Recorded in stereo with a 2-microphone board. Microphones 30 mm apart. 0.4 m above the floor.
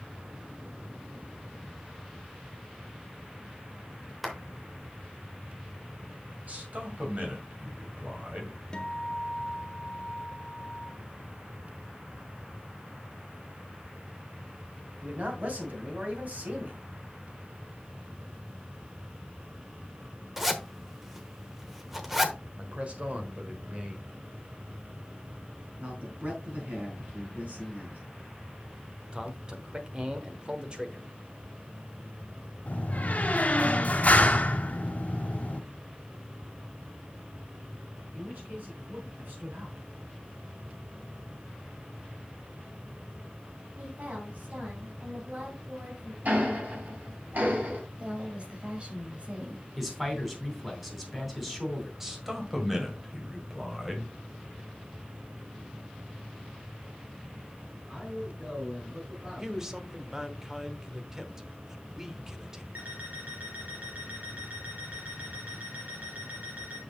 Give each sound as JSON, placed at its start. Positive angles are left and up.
{"t": 4.2, "sound": "a clap", "side_deg": 0, "distance_m": 3.0}
{"t": 6.5, "sound": "a man speaking", "side_deg": -55, "distance_m": 2.5}
{"t": 8.7, "sound": "a guitar", "side_deg": 25, "distance_m": 0.9}
{"t": 15.0, "sound": "a man speaking", "side_deg": -60, "distance_m": 2.0}
{"t": 20.4, "sound": "a zipper", "side_deg": -10, "distance_m": 1.1}
{"t": 22.6, "sound": "a man speaking", "side_deg": -45, "distance_m": 1.6}
{"t": 25.8, "sound": "a man speaking", "side_deg": -55, "distance_m": 4.0}
{"t": 29.1, "sound": "a man speaking", "side_deg": -30, "distance_m": 1.2}
{"t": 32.7, "sound": "a door slam", "side_deg": 50, "distance_m": 1.3}
{"t": 38.1, "sound": "a man speaking", "side_deg": -75, "distance_m": 4.0}
{"t": 43.8, "sound": "a woman speaking", "side_deg": -60, "distance_m": 2.5}
{"t": 46.2, "sound": "ticking", "side_deg": -65, "distance_m": 2.5}
{"t": 48.0, "sound": "a woman speaking", "side_deg": -40, "distance_m": 2.5}
{"t": 49.8, "sound": "a man speaking", "side_deg": -5, "distance_m": 3.0}
{"t": 52.0, "sound": "a man speaking", "side_deg": -10, "distance_m": 2.0}
{"t": 57.9, "sound": "a man speaking", "side_deg": -10, "distance_m": 4.0}
{"t": 59.4, "sound": "a man speaking", "side_deg": -15, "distance_m": 1.0}
{"t": 62.8, "sound": "an alarm clock", "side_deg": -70, "distance_m": 4.0}